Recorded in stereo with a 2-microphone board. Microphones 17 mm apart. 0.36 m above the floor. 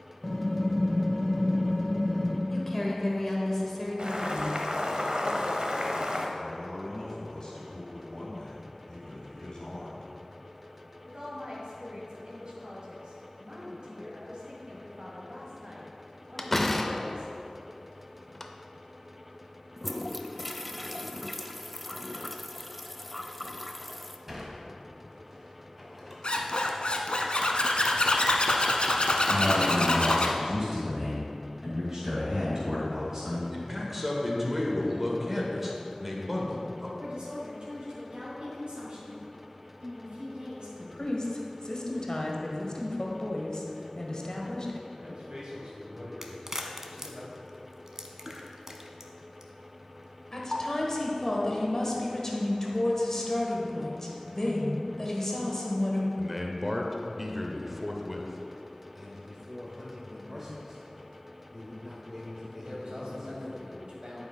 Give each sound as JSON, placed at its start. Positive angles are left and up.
{"t": 0.2, "sound": "typing on a keyboard", "side_deg": 25, "distance_m": 1.3}
{"t": 2.5, "sound": "a woman speaking", "side_deg": 15, "distance_m": 1.5}
{"t": 4.0, "sound": "boiling", "side_deg": -55, "distance_m": 1.0}
{"t": 6.4, "sound": "a man speaking", "side_deg": 40, "distance_m": 3.0}
{"t": 11.0, "sound": "a woman speaking", "side_deg": -50, "distance_m": 1.7}
{"t": 16.4, "sound": "a door slam", "side_deg": 10, "distance_m": 0.5}
{"t": 19.8, "sound": "a toilet flushing", "side_deg": 0, "distance_m": 0.5}
{"t": 24.3, "sound": "a sliding door", "side_deg": -10, "distance_m": 1.5}
{"t": 26.2, "sound": "a zipper", "side_deg": 70, "distance_m": 0.9}
{"t": 29.3, "sound": "a man speaking", "side_deg": -20, "distance_m": 2.5}
{"t": 33.5, "sound": "a man speaking", "side_deg": -10, "distance_m": 1.3}
{"t": 37.0, "sound": "a woman speaking", "side_deg": -55, "distance_m": 2.0}
{"t": 40.8, "sound": "a woman speaking", "side_deg": 40, "distance_m": 1.3}
{"t": 44.9, "sound": "a man speaking", "side_deg": -50, "distance_m": 2.5}
{"t": 46.2, "sound": "a crack", "side_deg": -25, "distance_m": 0.8}
{"t": 50.3, "sound": "a woman speaking", "side_deg": 25, "distance_m": 1.4}
{"t": 56.2, "sound": "a man speaking", "side_deg": -10, "distance_m": 0.9}
{"t": 59.0, "sound": "a man speaking", "side_deg": -20, "distance_m": 1.2}
{"t": 62.5, "sound": "a man speaking", "side_deg": -50, "distance_m": 2.0}